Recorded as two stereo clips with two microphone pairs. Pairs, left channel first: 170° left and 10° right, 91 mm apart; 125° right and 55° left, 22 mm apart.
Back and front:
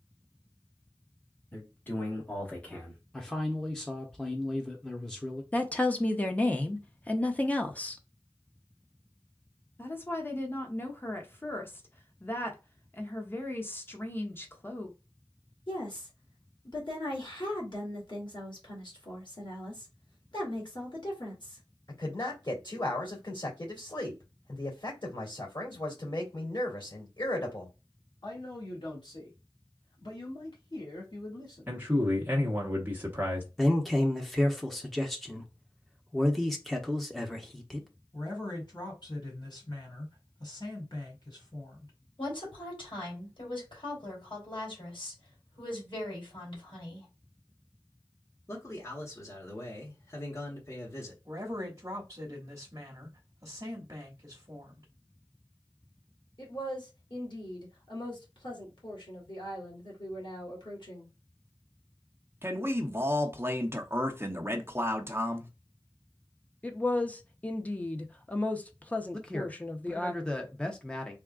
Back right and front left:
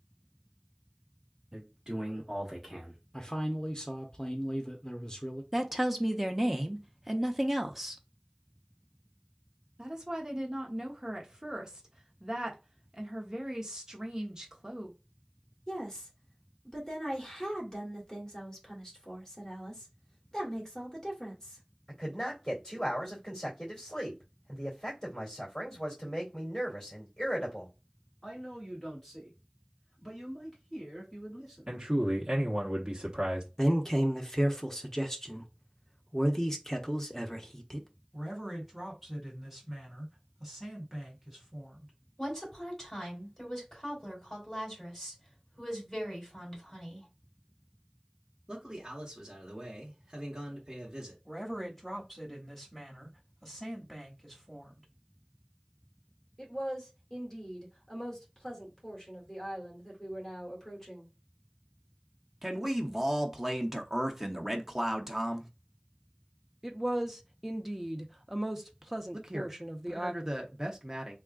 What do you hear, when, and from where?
1.5 s a man speaking: 105° left, 1.7 m; by 3.0 s 135° right, 1.3 m
3.1 s a man speaking: 115° right, 0.7 m
5.5 s a woman speaking: 130° left, 0.6 m
9.8 s a woman speaking: 110° left, 0.9 m
15.7 s a woman speaking: 170° left, 1.9 m
21.9 s a man speaking: straight behind, 2.5 m
28.2 s a man speaking: 165° left, 1.5 m
31.7 s a man speaking: 45° left, 0.9 m
33.6 s a man speaking: 110° right, 0.7 m
38.1 s a man speaking: 140° left, 1.8 m
42.2 s a woman speaking: 165° left, 2.5 m
48.5 s a man speaking: 120° left, 1.1 m
51.2 s a man speaking: 30° right, 1.0 m
56.4 s a woman speaking: 175° left, 2 m
62.4 s a man speaking: 10° right, 0.6 m
66.6 s a woman speaking: 125° left, 0.6 m
69.1 s a man speaking: 95° left, 0.7 m